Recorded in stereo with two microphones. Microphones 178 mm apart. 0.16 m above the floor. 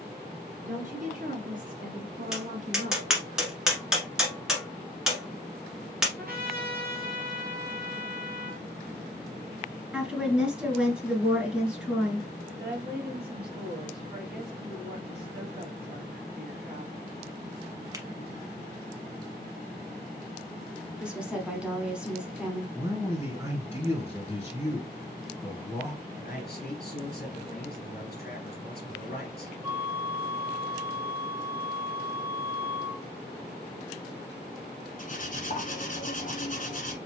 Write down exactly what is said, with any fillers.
Don't you get your uncles stepping before I lock him up. Afterward, Nestor went to the war against Troy. But I've laid in some scores, for I guess we would want to stoke up for our career travel. This was said by Dahlia as soon as the family... Where were the ideals of this youth? The law? Knight's feet soon set the wings and Wells Travers once for the rights.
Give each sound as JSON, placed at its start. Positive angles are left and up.
{"t": 0.6, "sound": "a woman speaking", "side_deg": -45, "distance_m": 2.5}
{"t": 2.3, "sound": "tapping", "side_deg": -5, "distance_m": 1.4}
{"t": 6.2, "sound": "a trumpet", "side_deg": -55, "distance_m": 2.5}
{"t": 9.9, "sound": "a woman speaking", "side_deg": -5, "distance_m": 1.9}
{"t": 12.6, "sound": "a woman speaking", "side_deg": -65, "distance_m": 2.5}
{"t": 17.9, "sound": "a finger snap", "side_deg": -20, "distance_m": 0.9}
{"t": 21.0, "sound": "a woman speaking", "side_deg": -5, "distance_m": 1.2}
{"t": 22.8, "sound": "a man speaking", "side_deg": -15, "distance_m": 1.7}
{"t": 26.1, "sound": "a man speaking", "side_deg": 50, "distance_m": 2.0}
{"t": 29.6, "sound": "a flute", "side_deg": -15, "distance_m": 2.0}
{"t": 35.0, "sound": "cutlery clinking", "side_deg": 45, "distance_m": 1.1}